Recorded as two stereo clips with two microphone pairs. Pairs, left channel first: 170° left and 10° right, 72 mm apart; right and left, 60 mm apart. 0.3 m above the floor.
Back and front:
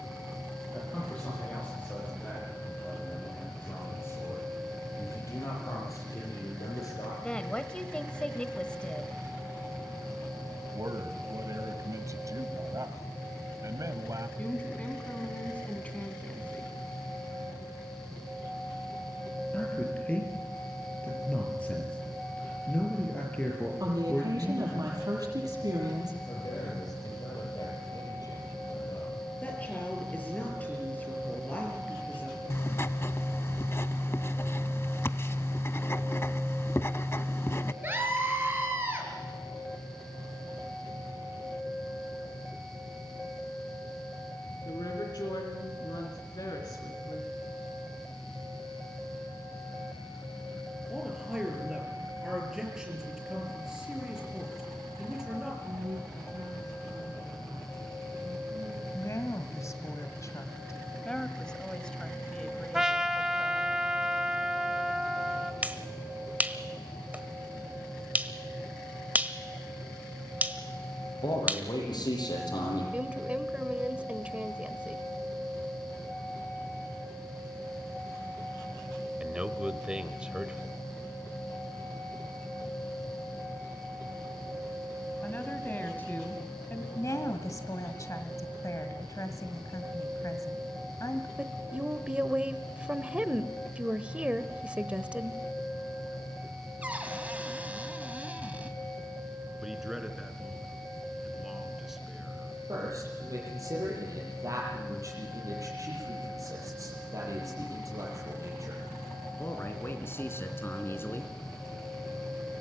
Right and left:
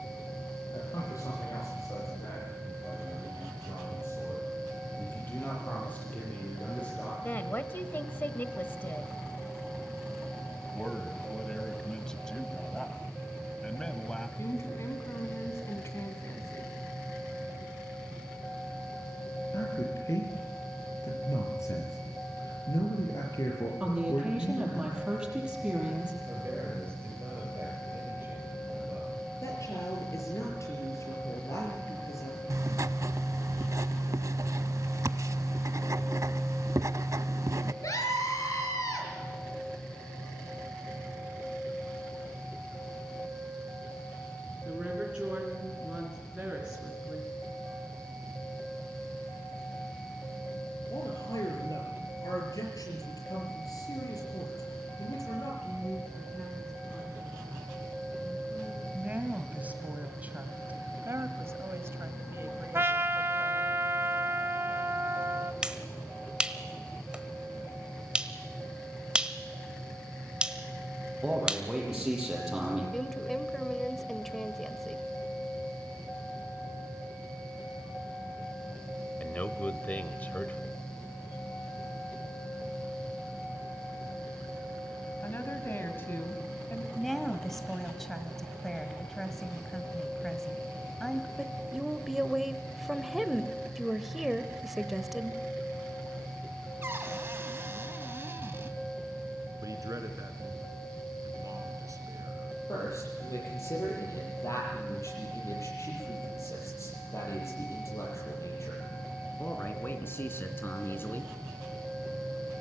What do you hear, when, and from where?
0.7 s a man speaking: 115° right, 10 m; by 7.1 s 155° right, 9 m
7.2 s a woman speaking: 120° right, 1.0 m
10.7 s a man speaking: 10° right, 1.6 m
14.4 s a woman speaking: 120° right, 3 m
19.5 s a man speaking: 115° right, 5.5 m
23.8 s a woman speaking: 20° left, 7 m
26.3 s a man speaking: 145° left, 6.5 m
29.4 s a woman speaking: 120° right, 6 m
32.5 s writing: 120° left, 0.6 m
37.8 s a scream: 70° right, 5.5 m
44.6 s a woman speaking: 165° left, 4 m
50.9 s a man speaking: 90° right, 5.5 m
55.6 s a woman speaking: 15° right, 3 m
58.9 s a woman speaking: 145° left, 2.5 m
61.0 s a woman speaking: 95° left, 1.3 m
62.7 s a trumpet: 65° left, 1.0 m
65.6 s a finger snap: 35° left, 1.2 m
71.2 s a man speaking: 175° left, 8 m
72.9 s a woman speaking: 10° right, 1.0 m
79.2 s a man speaking: 65° right, 1.0 m
85.2 s a woman speaking: 130° right, 2.0 m
87.0 s a woman speaking: 170° right, 1.5 m
91.4 s a woman speaking: 15° left, 0.9 m
96.8 s a cupboard door: 55° left, 1.4 m
99.6 s a man speaking: 75° left, 3.5 m
102.7 s a man speaking: 50° right, 8 m
109.4 s a man speaking: 135° right, 2.5 m